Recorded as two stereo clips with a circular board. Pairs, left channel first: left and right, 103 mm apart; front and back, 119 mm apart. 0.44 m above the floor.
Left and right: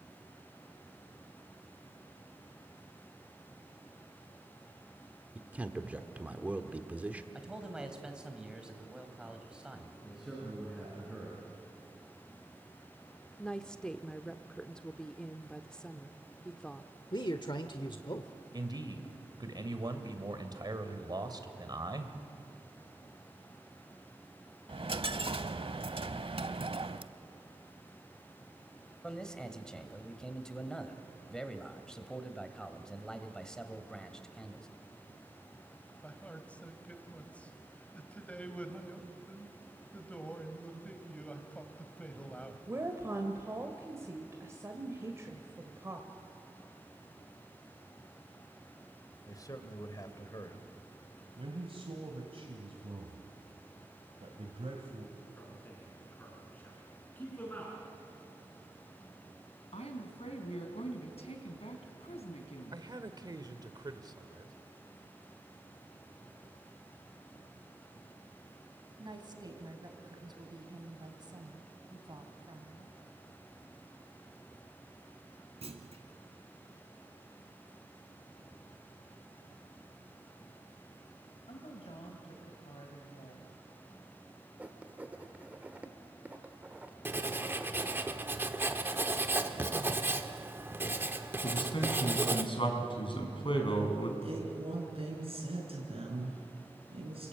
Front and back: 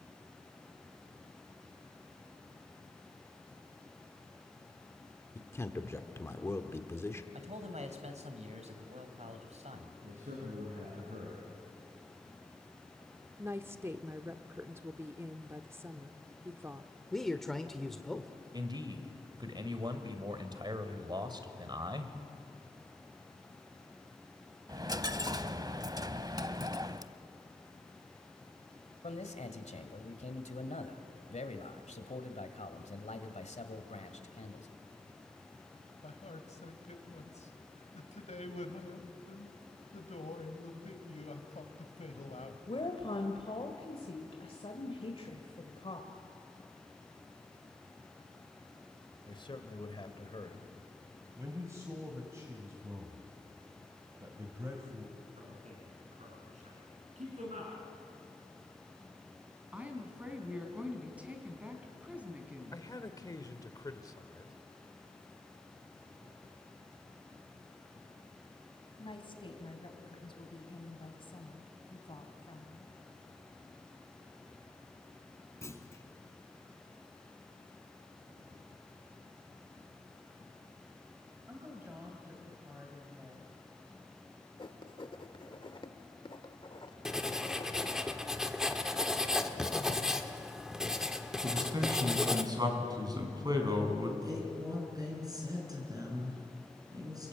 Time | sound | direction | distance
5.3 | a man speaking | 35° right | 1.4 m
7.3 | a man speaking | 170° right | 3 m
10.0 | a man speaking | 175° right | 5.5 m
13.4 | a woman speaking | 160° left | 0.7 m
17.1 | a man speaking | 85° left | 1.0 m
18.5 | a man speaking | 135° right | 2 m
24.7 | a dropped coin | 120° right | 0.8 m
29.0 | a man speaking | 5° left | 2 m
36.0 | a man speaking | 10° left | 2.5 m
42.7 | a woman speaking | 30° right | 1.7 m
49.3 | a man speaking | 40° left | 2.0 m
51.4 | a man speaking | 115° right | 2 m
55.4 | a man speaking | 160° left | 5.5 m
59.7 | a woman speaking | 100° left | 3.5 m
62.7 | a man speaking | 50° right | 1.5 m
69.0 | a woman speaking | 45° right | 3.5 m
75.6 | a clunk | 65° right | 1.7 m
81.5 | a woman speaking | 110° left | 3 m
84.6 | writing | 20° right | 1.4 m
87.0 | writing | 105° right | 1.4 m
91.4 | a man speaking | 125° left | 5 m
94.2 | a woman speaking | 120° right | 6 m